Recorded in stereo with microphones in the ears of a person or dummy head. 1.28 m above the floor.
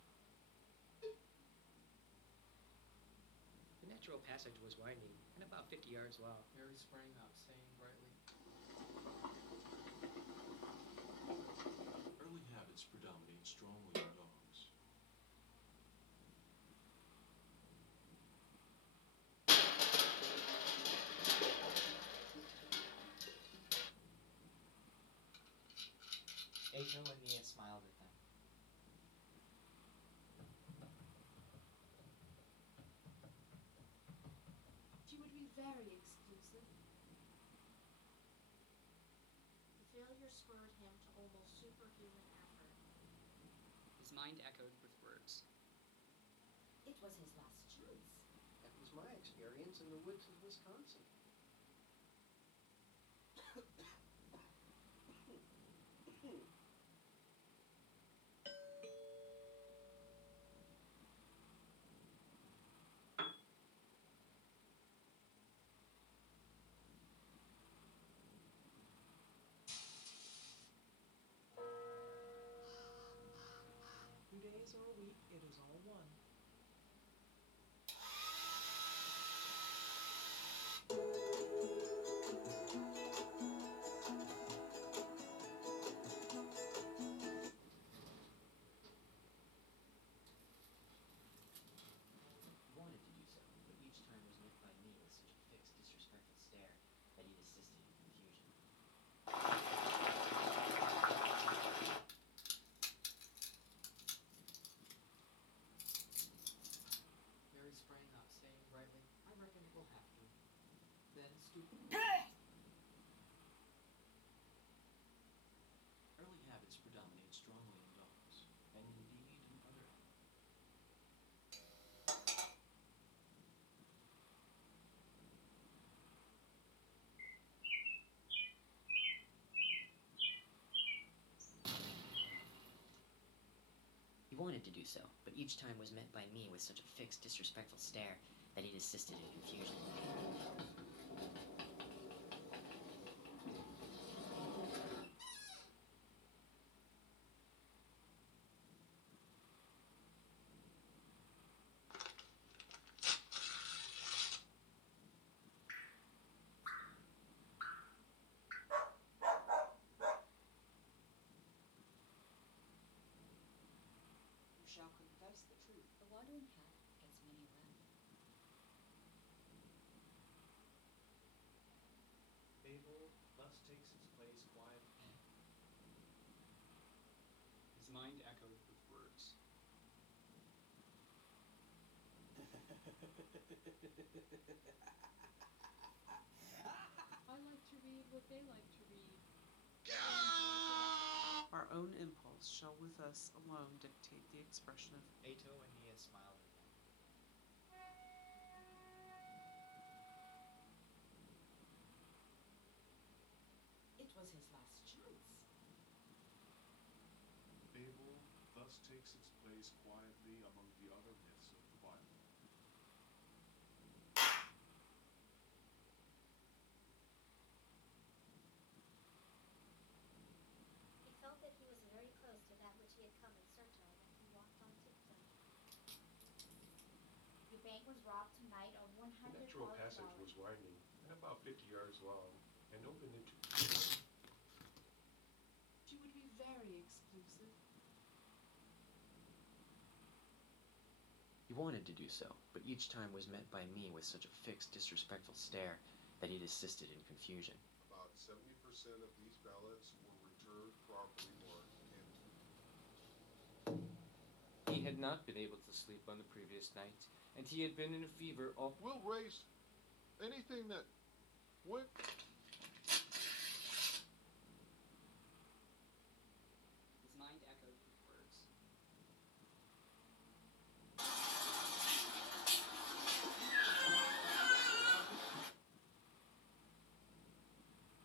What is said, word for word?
The natural passage was winding, and about fifty yards long. Mary sprang up, saying brightly, "Early habits predominate strongly in dogs." Aiko and Mia smiled at them. She would be very exclusive. The failure spurred him to almost superhuman effort. His mind echoed with words. It was his last chance. That was my experience in the woods of Wisconsin. Days or a week, it is all one. He wanted to do so, but each time was met by me with such a fixed, disrespectful stare that he desisted in confusion. Sprang up, saying brightly, "I reckon it will have to." Then stooping. Early habits predominate strongly in dogs, and indeed in other He wanted to do so, but each time was met by me with such a fixed, disrespectful stare that he desisted in confusion. Shall confess the truth. The wandering cat gets many around. Babel thus takes its place quiet. His mind echoed with words. I like to read what they like to read. Our own impulse shall with us alone dictate the expression of... Aito and Mia smiled at them. It was his last chance. Babel thus takes its place quietly among the other myths of the Bible. Felt that he was very close to that which he had come in search of, and he walked on tiptoe. The bank was robbed tonight of one hundred dollars. The natural passage was widening, and about fifty yards long, and opened into... She would be very exclusive. He wanted to do so, but each time was met by me with such a fixed, disrespectful stare that he desisted in confusion. About seventy percent of these ballots were returned properly marked. He had not been able to sleep on the previous night, and he had been in a fever all... We'll raise anything that went... His mind echoed with words.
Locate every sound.
1.0 s a cowbell: 25° left (ahead or behind), 2.5 m
3.8 s a man speaking: 60° right (ahead or behind), 0.6 m
6.5 s a man speaking: 45° left (ahead or behind), 3 m
8.3 s boiling: 60° left (ahead or behind), 1.6 m
12.2 s a man speaking: 75° left (ahead or behind), 2.0 m
13.9 s a snare drum: 55° right (ahead or behind), 1.2 m
19.5 s crushing: 35° left (ahead or behind), 0.5 m
25.3 s breathing: 80° left, 1.9 m
26.7 s a man speaking: 15° right (ahead or behind), 1.2 m
30.4 s typing on a keyboard: 65° left (ahead or behind), 2 m
35.1 s a woman speaking: 65° left (ahead or behind), 3 m
39.8 s a woman speaking: 65° left (ahead or behind), 3 m
44.0 s a man speaking: 60° right (ahead or behind), 0.5 m
46.9 s a woman speaking: 60° left (ahead or behind), 3 m
48.6 s a man speaking: 25° left (ahead or behind), 2 m
53.4 s a cough: 50° left (ahead or behind), 2.5 m
58.5 s a doorbell: centre (ahead or behind), 0.5 m
63.2 s a piano: 45° right (ahead or behind), 0.8 m
69.7 s frying: 50° left (ahead or behind), 3 m
71.5 s a bell: 50° left (ahead or behind), 0.7 m
74.3 s a woman speaking: 50° right (ahead or behind), 0.9 m
77.9 s a hair dryer: 60° right (ahead or behind), 1.0 m
80.9 s a guitar: 10° left (ahead or behind), 1.6 m
87.6 s a cupboard door: 50° right (ahead or behind), 0.5 m
92.7 s a man speaking: 45° left (ahead or behind), 1.4 m
99.3 s boiling: 35° left (ahead or behind), 0.9 m
102.1 s a crack: 85° left, 1.6 m
107.5 s a man speaking: 80° left, 1.7 m
111.7 s a shout: centre (ahead or behind), 0.8 m
116.2 s a man speaking: 70° left (ahead or behind), 1.6 m
121.5 s cutlery clinking: 60° right (ahead or behind), 1.1 m
127.2 s a bird: 20° left (ahead or behind), 2.5 m
131.7 s an explosion: 35° right (ahead or behind), 0.7 m
134.3 s a man speaking: 55° left (ahead or behind), 0.8 m
139.1 s a sliding door: 60° left (ahead or behind), 1.5 m
145.2 s a cupboard door: 55° left (ahead or behind), 3.5 m
151.9 s tearing paper: 65° left (ahead or behind), 0.7 m
155.7 s dripping: 25° left (ahead or behind), 1.8 m
158.7 s a dog barking: 50° right (ahead or behind), 0.9 m
164.6 s a woman speaking: 30° left (ahead or behind), 2 m
166.0 s a woman speaking: 20° left (ahead or behind), 1.5 m
172.6 s a man speaking: 25° left (ahead or behind), 2 m
175.0 s breathing: 50° right (ahead or behind), 1.0 m
177.8 s a man speaking: 10° right (ahead or behind), 1.1 m
182.3 s laughter: 35° right (ahead or behind), 0.6 m
187.3 s a woman speaking: 35° left (ahead or behind), 1.0 m
189.8 s a scream: 60° right (ahead or behind), 0.9 m
191.5 s a woman speaking: 70° left (ahead or behind), 0.6 m
195.2 s a man speaking: 5° right (ahead or behind), 1.4 m
197.7 s a flute: 35° right (ahead or behind), 0.6 m
204.0 s a woman speaking: 30° left (ahead or behind), 2.5 m
207.7 s a man speaking: 75° left (ahead or behind), 2 m
214.2 s a clap: 75° left (ahead or behind), 0.6 m
221.0 s a woman speaking: 60° left (ahead or behind), 3 m
225.7 s chewing: 30° right (ahead or behind), 1.0 m
227.5 s a woman speaking: 55° left (ahead or behind), 0.9 m
229.2 s a man speaking: 55° left (ahead or behind), 4 m
233.4 s tearing paper: 65° left (ahead or behind), 0.6 m
235.9 s a woman speaking: 60° left (ahead or behind), 1.1 m
241.5 s a man speaking: 30° left (ahead or behind), 0.5 m
247.8 s a man speaking: 30° left (ahead or behind), 2 m
251.2 s tapping: centre (ahead or behind), 0.8 m
254.7 s a man speaking: 20° left (ahead or behind), 0.7 m
258.8 s a man speaking: 5° left (ahead or behind), 0.6 m
261.9 s tearing paper: 35° right (ahead or behind), 0.7 m
267.0 s a man speaking: 10° left (ahead or behind), 1.0 m
271.0 s a baby crying: 30° left (ahead or behind), 3 m